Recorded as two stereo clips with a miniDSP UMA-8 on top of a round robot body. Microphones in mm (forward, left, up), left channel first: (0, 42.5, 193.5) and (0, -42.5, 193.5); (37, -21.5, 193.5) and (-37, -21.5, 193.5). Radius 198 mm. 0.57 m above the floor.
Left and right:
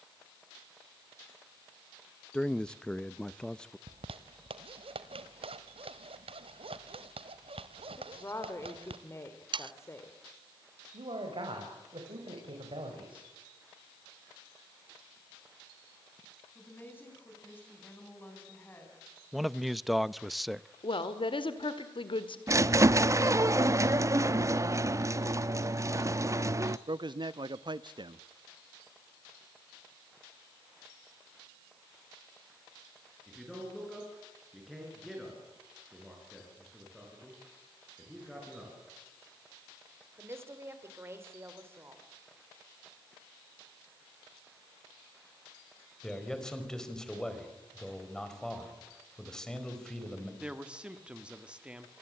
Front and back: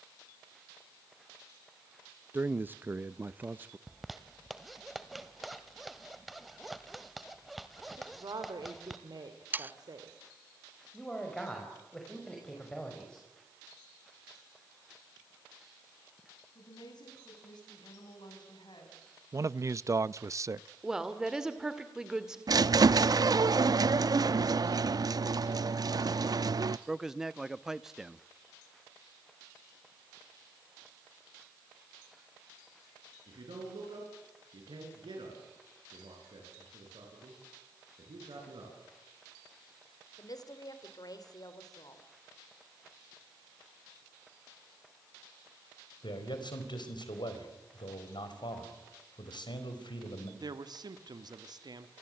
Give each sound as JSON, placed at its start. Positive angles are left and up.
{"t": 2.3, "sound": "a man speaking", "azimuth_deg": 160, "distance_m": 0.9}
{"t": 3.9, "sound": "a zipper", "azimuth_deg": -90, "distance_m": 0.6}
{"t": 8.0, "sound": "a woman speaking", "azimuth_deg": 145, "distance_m": 2.5}
{"t": 9.5, "sound": "sawing", "azimuth_deg": -115, "distance_m": 0.5}
{"t": 10.9, "sound": "a man speaking", "azimuth_deg": -80, "distance_m": 4.5}
{"t": 16.6, "sound": "a woman speaking", "azimuth_deg": 20, "distance_m": 8.0}
{"t": 19.3, "sound": "a man speaking", "azimuth_deg": 180, "distance_m": 0.7}
{"t": 20.8, "sound": "a woman speaking", "azimuth_deg": 100, "distance_m": 2.0}
{"t": 22.5, "sound": "a squeak", "azimuth_deg": -145, "distance_m": 0.7}
{"t": 26.9, "sound": "a man speaking", "azimuth_deg": -95, "distance_m": 0.9}
{"t": 33.3, "sound": "a man speaking", "azimuth_deg": 180, "distance_m": 9.0}
{"t": 40.2, "sound": "a woman speaking", "azimuth_deg": -30, "distance_m": 3.5}
{"t": 46.0, "sound": "a man speaking", "azimuth_deg": 5, "distance_m": 4.5}
{"t": 50.4, "sound": "a man speaking", "azimuth_deg": -170, "distance_m": 1.8}